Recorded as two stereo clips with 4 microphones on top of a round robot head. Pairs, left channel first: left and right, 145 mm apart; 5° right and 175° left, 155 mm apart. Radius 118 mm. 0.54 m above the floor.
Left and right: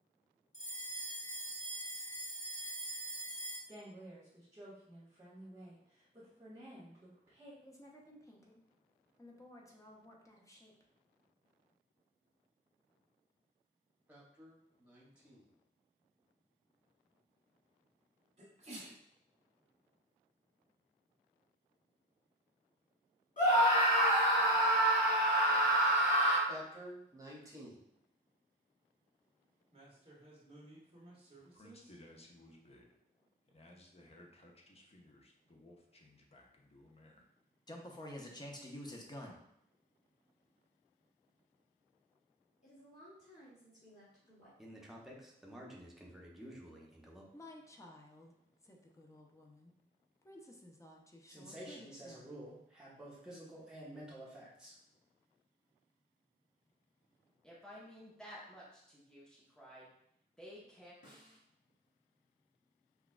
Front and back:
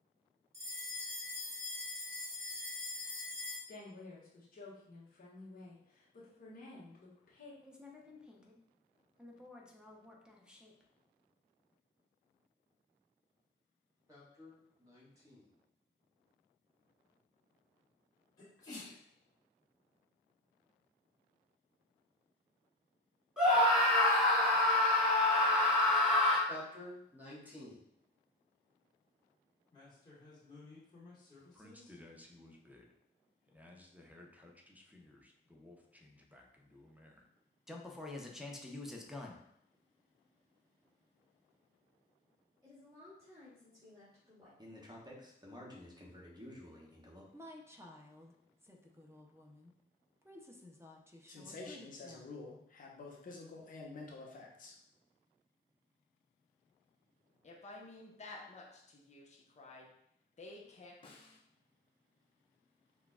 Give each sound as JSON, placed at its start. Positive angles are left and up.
{"t": 0.5, "sound": "a bell", "azimuth_deg": 130, "distance_m": 1.8}
{"t": 3.7, "sound": "a woman speaking", "azimuth_deg": -20, "distance_m": 1.3}
{"t": 7.6, "sound": "a woman speaking", "azimuth_deg": 100, "distance_m": 0.8}
{"t": 14.1, "sound": "a man speaking", "azimuth_deg": -160, "distance_m": 1.3}
{"t": 18.4, "sound": "a sneeze", "azimuth_deg": -65, "distance_m": 1.8}
{"t": 23.4, "sound": "a scream", "azimuth_deg": 90, "distance_m": 2.0}
{"t": 26.5, "sound": "a man speaking", "azimuth_deg": -125, "distance_m": 1.2}
{"t": 29.7, "sound": "a man speaking", "azimuth_deg": -55, "distance_m": 1.7}
{"t": 31.4, "sound": "a man speaking", "azimuth_deg": 95, "distance_m": 0.8}
{"t": 37.7, "sound": "a man speaking", "azimuth_deg": 90, "distance_m": 0.8}
{"t": 42.6, "sound": "a woman speaking", "azimuth_deg": 115, "distance_m": 1.9}
{"t": 44.6, "sound": "a man speaking", "azimuth_deg": -175, "distance_m": 0.8}
{"t": 47.3, "sound": "a woman speaking", "azimuth_deg": 125, "distance_m": 0.7}
{"t": 51.3, "sound": "a man speaking", "azimuth_deg": -5, "distance_m": 1.0}
{"t": 57.4, "sound": "a woman speaking", "azimuth_deg": 5, "distance_m": 0.9}
{"t": 61.0, "sound": "a snare drum", "azimuth_deg": 50, "distance_m": 0.8}